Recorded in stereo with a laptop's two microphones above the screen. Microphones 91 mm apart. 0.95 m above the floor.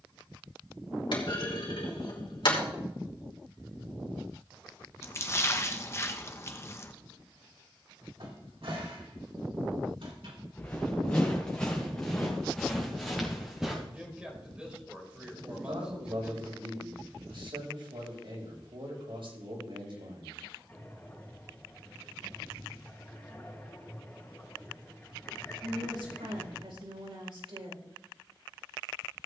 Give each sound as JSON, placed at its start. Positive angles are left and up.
{"t": 1.1, "sound": "a clunk", "side_deg": 60, "distance_m": 3.0}
{"t": 5.0, "sound": "a splash", "side_deg": 30, "distance_m": 1.0}
{"t": 8.2, "sound": "a cupboard door", "side_deg": -75, "distance_m": 3.0}
{"t": 10.6, "sound": "running footsteps", "side_deg": 20, "distance_m": 4.5}
{"t": 13.9, "sound": "a man speaking", "side_deg": -10, "distance_m": 4.5}
{"t": 15.4, "sound": "a man speaking", "side_deg": -70, "distance_m": 5.0}
{"t": 20.7, "sound": "breathing", "side_deg": 20, "distance_m": 5.0}
{"t": 25.6, "sound": "a woman speaking", "side_deg": -70, "distance_m": 4.0}